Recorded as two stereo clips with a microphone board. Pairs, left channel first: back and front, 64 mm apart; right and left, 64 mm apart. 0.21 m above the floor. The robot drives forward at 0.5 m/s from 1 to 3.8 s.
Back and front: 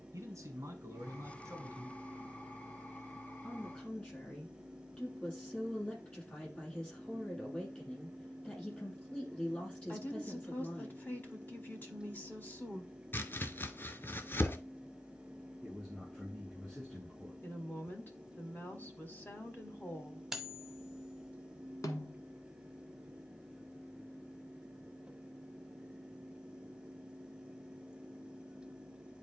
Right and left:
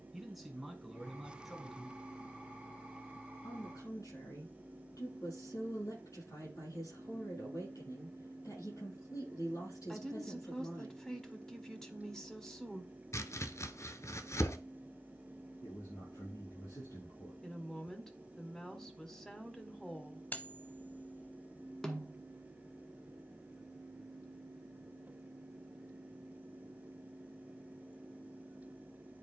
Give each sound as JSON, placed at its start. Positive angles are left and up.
{"t": 0.1, "sound": "a man speaking", "azimuth_deg": 0, "distance_m": 2.0}
{"t": 3.4, "sound": "a woman speaking", "azimuth_deg": -110, "distance_m": 5.0}
{"t": 9.9, "sound": "a woman speaking", "azimuth_deg": -170, "distance_m": 1.2}
{"t": 13.1, "sound": "chopping", "azimuth_deg": -125, "distance_m": 0.6}
{"t": 15.6, "sound": "a man speaking", "azimuth_deg": -105, "distance_m": 6.0}
{"t": 17.4, "sound": "a woman speaking", "azimuth_deg": -170, "distance_m": 1.1}
{"t": 20.3, "sound": "cutlery clinking", "azimuth_deg": -75, "distance_m": 0.7}
{"t": 21.8, "sound": "a snare drum", "azimuth_deg": -170, "distance_m": 1.0}